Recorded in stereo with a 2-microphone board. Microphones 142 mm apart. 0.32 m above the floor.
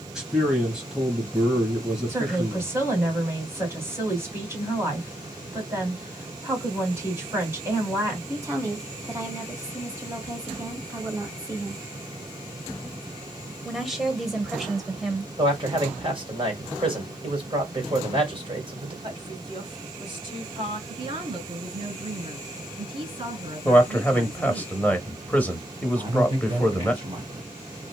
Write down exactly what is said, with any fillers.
experience told the bird it was a Certainly fiction. Priscilla never made such a silly speech in her life. But then, how could one teach French and Latin? You tell me that I am never to see Mister Lopez again, I will not see him. When I shared these impressions with him... Though after having passed a night in prison, he was brought before the magistrates. But Frithiof was too far. The onlooker was no dreamer, and he saw her... Though after having passed a night in prison, he was brought before the magistrates.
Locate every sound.
0.1 s a man speaking: 5° right (ahead or behind), 1.8 m
2.1 s a woman speaking: 20° right (ahead or behind), 2.5 m
8.3 s a woman speaking: 25° right (ahead or behind), 3 m
13.7 s a woman speaking: centre (ahead or behind), 1.1 m
15.4 s a man speaking: 40° right (ahead or behind), 1.8 m
19.0 s a woman speaking: 35° right (ahead or behind), 1.8 m
20.9 s a woman speaking: 35° right (ahead or behind), 3 m
23.6 s a man speaking: 10° left (ahead or behind), 1.0 m
25.9 s a man speaking: 40° right (ahead or behind), 1.9 m